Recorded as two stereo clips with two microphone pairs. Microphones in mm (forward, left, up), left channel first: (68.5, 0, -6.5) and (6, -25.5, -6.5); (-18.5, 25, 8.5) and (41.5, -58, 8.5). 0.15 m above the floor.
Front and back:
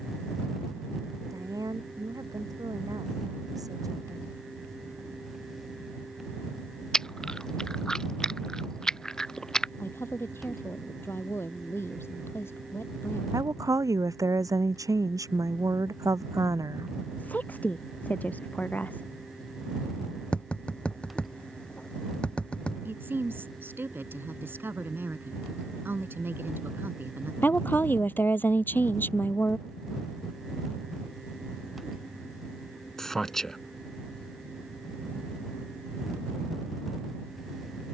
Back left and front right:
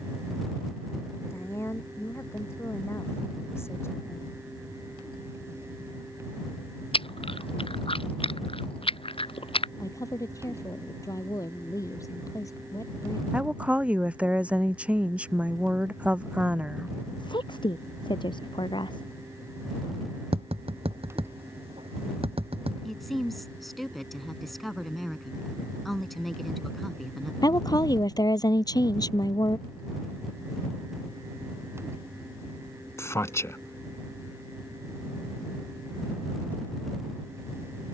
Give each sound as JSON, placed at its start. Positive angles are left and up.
{"t": 1.3, "sound": "a woman speaking", "azimuth_deg": -170}
{"t": 6.9, "sound": "chewing", "azimuth_deg": 105}
{"t": 9.8, "sound": "a woman speaking", "azimuth_deg": 70}
{"t": 13.3, "sound": "a woman speaking", "azimuth_deg": -130}
{"t": 17.2, "sound": "a woman speaking", "azimuth_deg": 85}
{"t": 20.3, "sound": "tapping", "azimuth_deg": -50}
{"t": 22.9, "sound": "a woman speaking", "azimuth_deg": -145}
{"t": 27.4, "sound": "a woman speaking", "azimuth_deg": 80}
{"t": 33.0, "sound": "a man speaking", "azimuth_deg": 100}